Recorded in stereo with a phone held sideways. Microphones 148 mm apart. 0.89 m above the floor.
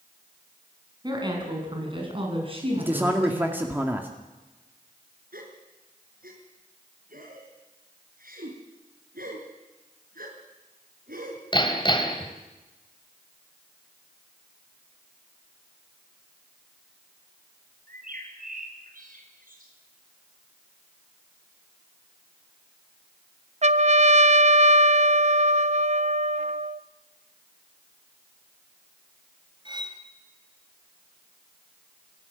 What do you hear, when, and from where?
1.0 s a woman speaking: 30° right (ahead or behind), 7 m; by 3.6 s 45° right (ahead or behind), 7.5 m
2.8 s a man speaking: 15° right (ahead or behind), 2.0 m
5.3 s a gasp: 75° right (ahead or behind), 4.5 m
11.5 s hammering: 30° left (ahead or behind), 2.5 m
17.9 s a bird: 70° right (ahead or behind), 5 m
23.6 s a trumpet: 50° right (ahead or behind), 0.6 m
29.6 s cutlery clinking: 30° right (ahead or behind), 3.5 m